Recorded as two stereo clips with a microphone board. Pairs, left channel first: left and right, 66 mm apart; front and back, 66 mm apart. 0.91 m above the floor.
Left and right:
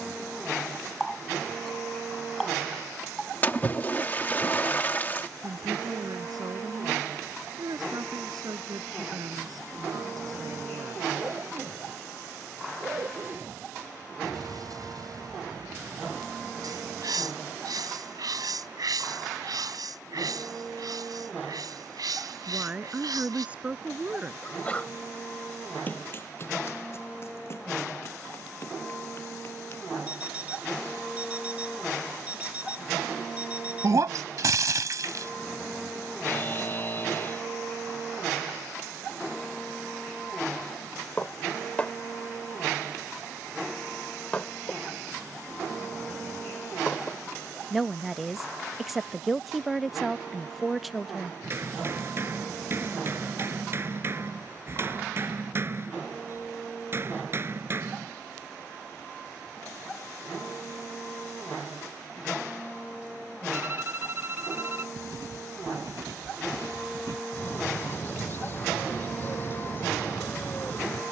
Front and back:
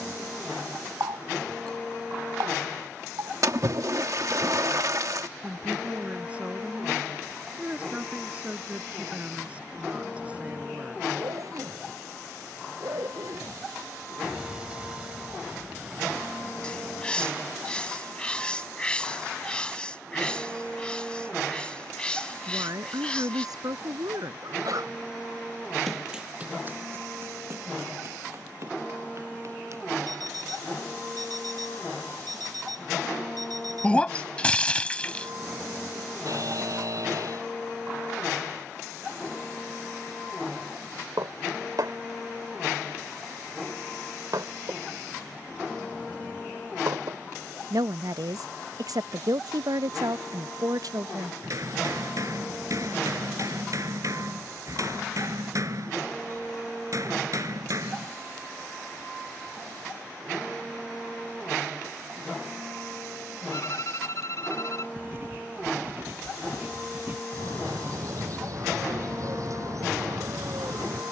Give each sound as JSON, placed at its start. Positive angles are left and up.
{"t": 1.0, "sound": "a running tap", "azimuth_deg": 180}
{"t": 3.4, "sound": "a splash", "azimuth_deg": 150}
{"t": 5.4, "sound": "a woman speaking", "azimuth_deg": -110}
{"t": 11.2, "sound": "a zipper", "azimuth_deg": -145}
{"t": 14.2, "sound": "an explosion", "azimuth_deg": -105}
{"t": 16.6, "sound": "a bird", "azimuth_deg": -75}
{"t": 22.5, "sound": "a woman speaking", "azimuth_deg": -160}
{"t": 24.4, "sound": "a sneeze", "azimuth_deg": 160}
{"t": 25.9, "sound": "running footsteps", "azimuth_deg": 85}
{"t": 30.1, "sound": "an alarm clock", "azimuth_deg": -160}
{"t": 33.8, "sound": "breaking glass", "azimuth_deg": -70}
{"t": 36.2, "sound": "a buzzer", "azimuth_deg": 145}
{"t": 41.2, "sound": "dishes clattering", "azimuth_deg": 160}
{"t": 47.7, "sound": "a woman speaking", "azimuth_deg": 180}
{"t": 51.4, "sound": "hammering", "azimuth_deg": -140}
{"t": 63.5, "sound": "a violin", "azimuth_deg": -35}
{"t": 65.0, "sound": "writing", "azimuth_deg": -120}
{"t": 67.3, "sound": "a bird", "azimuth_deg": 145}